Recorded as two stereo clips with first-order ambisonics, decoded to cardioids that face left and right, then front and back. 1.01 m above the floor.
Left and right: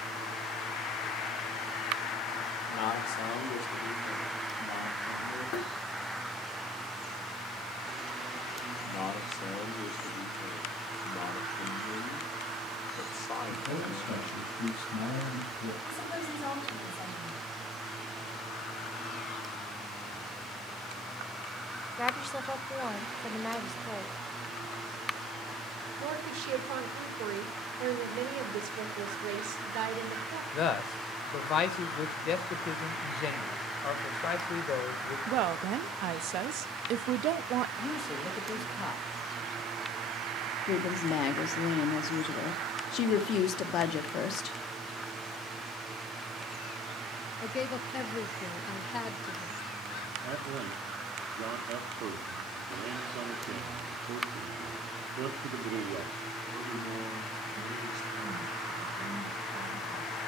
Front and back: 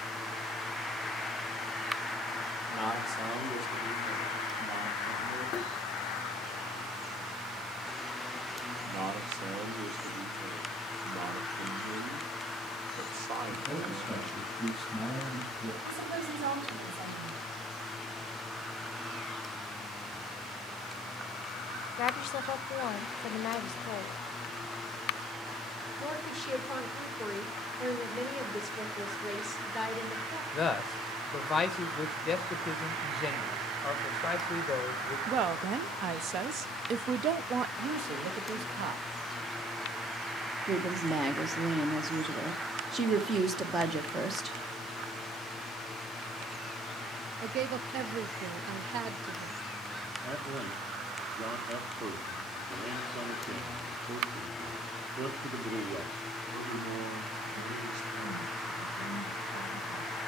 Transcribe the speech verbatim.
Not sound is not a sound is to be heard. Not opinion, but silence. Sometimes it's alternate something. Wrap yourself up warm, for the night is cold. Nor could she upon inquiry learn that many of this worthless race died in the flood. Thus, the vices which despotism engenders are precisely those which... Well then, I says, if we don't want... Lucy, look at these pots. Reuben's nag was lame as usual. She refused to budge at first. I gave up everything I had to him. At length, John F. First, the lame son of Tim, fourteen, fled to the Blue West.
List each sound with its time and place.
2.7 s a man speaking: 90° left, 1.5 m; by 5.4 s 130° left, 3 m
5.5 s tapping: 45° left, 0.7 m
8.8 s a man speaking: 145° left, 1.5 m
13.5 s a man speaking: 90° left, 6.5 m
15.8 s a woman speaking: 150° left, 5 m
22.0 s a woman speaking: 5° left, 0.6 m
26.0 s a woman speaking: 90° right, 1.5 m
30.5 s a man speaking: 65° left, 1.0 m
35.3 s a woman speaking: 130° right, 0.6 m
37.8 s a man speaking: 160° left, 1.5 m
40.7 s a woman speaking: 110° left, 0.8 m
47.4 s a woman speaking: 155° left, 0.6 m
50.2 s a man speaking: 110° right, 1.1 m
56.5 s a man speaking: 165° right, 4 m